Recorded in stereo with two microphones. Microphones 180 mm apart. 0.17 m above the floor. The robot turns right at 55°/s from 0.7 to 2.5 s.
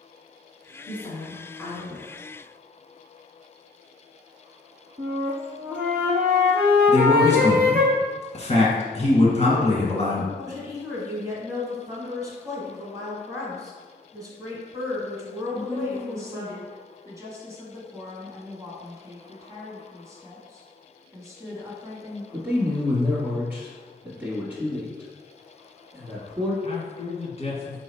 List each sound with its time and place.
0.9 s a woman speaking: 130° left, 1.7 m; by 2.3 s 150° right, 1.7 m
5.0 s a flute: 65° right (ahead or behind), 1.1 m
6.9 s a man speaking: 40° left (ahead or behind), 1.4 m
10.4 s a woman speaking: 20° right (ahead or behind), 1.2 m
15.5 s a woman speaking: 20° right (ahead or behind), 1.1 m
22.3 s a man speaking: 10° right (ahead or behind), 1.2 m
26.6 s a man speaking: 35° left (ahead or behind), 1.6 m